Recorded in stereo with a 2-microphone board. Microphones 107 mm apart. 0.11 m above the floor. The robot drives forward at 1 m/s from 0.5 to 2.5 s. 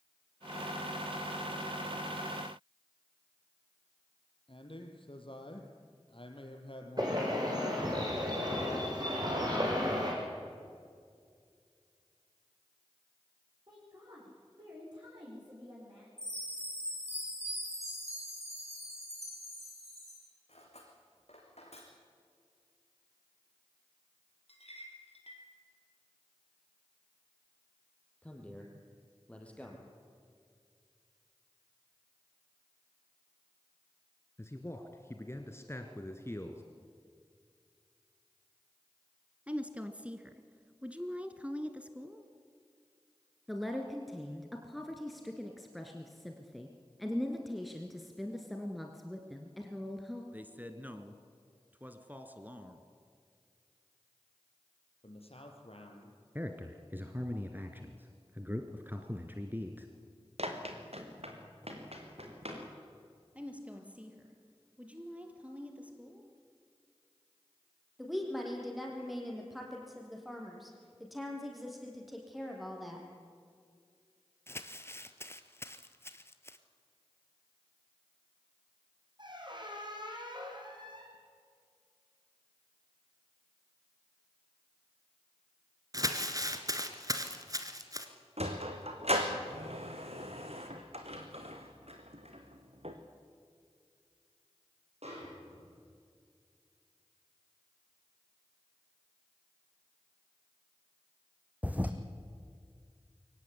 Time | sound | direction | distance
4.5 | a man speaking | 55° left (ahead or behind) | 3 m
7.0 | a bird | 40° right (ahead or behind) | 5 m
13.7 | a woman speaking | 40° right (ahead or behind) | 8 m
16.2 | a chime | 80° right | 6.5 m
20.5 | cutlery clinking | 80° left | 4.5 m
24.5 | a clink | 70° left (ahead or behind) | 3.5 m
28.2 | a man speaking | 10° left (ahead or behind) | 4 m
34.4 | a man speaking | 25° left (ahead or behind) | 1.4 m
39.5 | a woman speaking | 10° right (ahead or behind) | 1.2 m
43.5 | a woman speaking | centre (ahead or behind) | 1.7 m
50.3 | a man speaking | 15° right (ahead or behind) | 1.6 m
55.0 | a man speaking | 65° left (ahead or behind) | 3.5 m
56.4 | a man speaking | 20° right (ahead or behind) | 1.4 m
60.4 | running footsteps | 70° right (ahead or behind) | 3 m
63.4 | a woman speaking | 10° right (ahead or behind) | 3 m
68.0 | a woman speaking | centre (ahead or behind) | 5 m
74.5 | crumpling | 25° left (ahead or behind) | 1.1 m
79.2 | a squeak | 45° right (ahead or behind) | 3 m
85.9 | crumpling | 35° right (ahead or behind) | 1.7 m
88.4 | a sliding door | 70° right (ahead or behind) | 2.5 m
95.0 | a snare drum | 75° right (ahead or behind) | 5 m
101.6 | a toilet flushing | 15° right (ahead or behind) | 1.8 m